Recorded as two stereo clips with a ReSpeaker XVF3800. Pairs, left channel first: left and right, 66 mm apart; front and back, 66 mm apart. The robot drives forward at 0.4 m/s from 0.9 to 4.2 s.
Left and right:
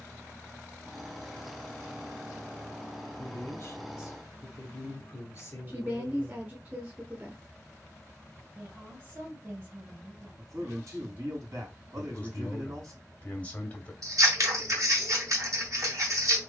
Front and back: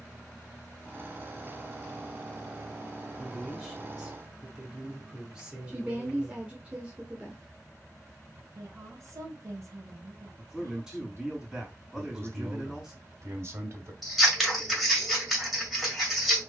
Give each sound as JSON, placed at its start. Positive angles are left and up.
{"t": 3.2, "sound": "a man speaking", "azimuth_deg": 80, "distance_m": 1.2}
{"t": 5.7, "sound": "a woman speaking", "azimuth_deg": -125, "distance_m": 0.9}
{"t": 8.6, "sound": "a woman speaking", "azimuth_deg": -145, "distance_m": 2.5}
{"t": 10.4, "sound": "a man speaking", "azimuth_deg": -100, "distance_m": 2.5}
{"t": 11.9, "sound": "a man speaking", "azimuth_deg": 155, "distance_m": 1.5}
{"t": 14.0, "sound": "scissors", "azimuth_deg": -90, "distance_m": 1.8}